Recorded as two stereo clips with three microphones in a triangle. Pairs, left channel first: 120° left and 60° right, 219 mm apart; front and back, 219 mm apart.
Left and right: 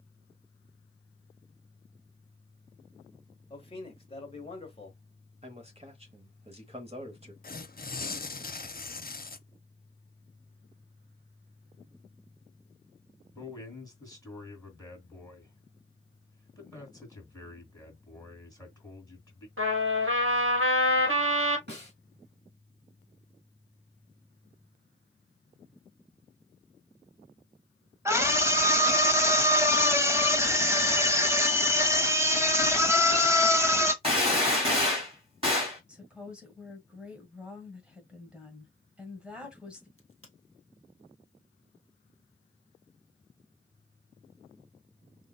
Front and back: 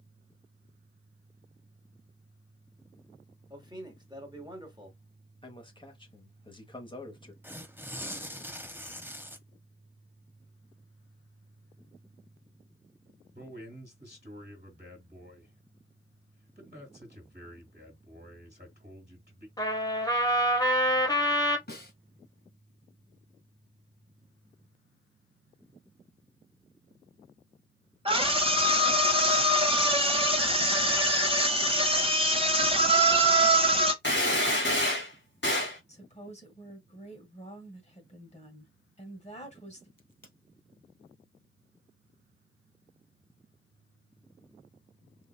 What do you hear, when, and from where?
3.5 s a man speaking: 135° left, 1.4 m
5.4 s a man speaking: 40° right, 1.1 m
7.4 s tearing paper: 105° left, 0.6 m
13.3 s a man speaking: 160° right, 1.8 m
19.6 s a trumpet: 75° right, 1.1 m
21.7 s a snare drum: 35° right, 3 m
28.1 s a scream: 130° right, 1.1 m
34.0 s a gunshot: straight ahead, 2.5 m
35.9 s a woman speaking: 20° left, 1.7 m
40.0 s a crack: 45° right, 1.8 m